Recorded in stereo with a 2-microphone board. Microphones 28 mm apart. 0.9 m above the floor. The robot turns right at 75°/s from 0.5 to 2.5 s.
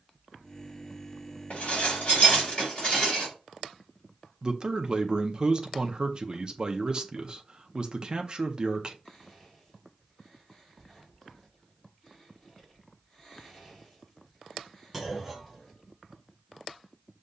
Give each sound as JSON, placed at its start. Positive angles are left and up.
{"t": 1.5, "sound": "dishes clattering", "azimuth_deg": 60, "distance_m": 2.5}
{"t": 4.4, "sound": "a man speaking", "side_deg": -30, "distance_m": 0.6}
{"t": 9.1, "sound": "whispering", "side_deg": 25, "distance_m": 1.8}
{"t": 14.9, "sound": "a clunk", "side_deg": 5, "distance_m": 1.8}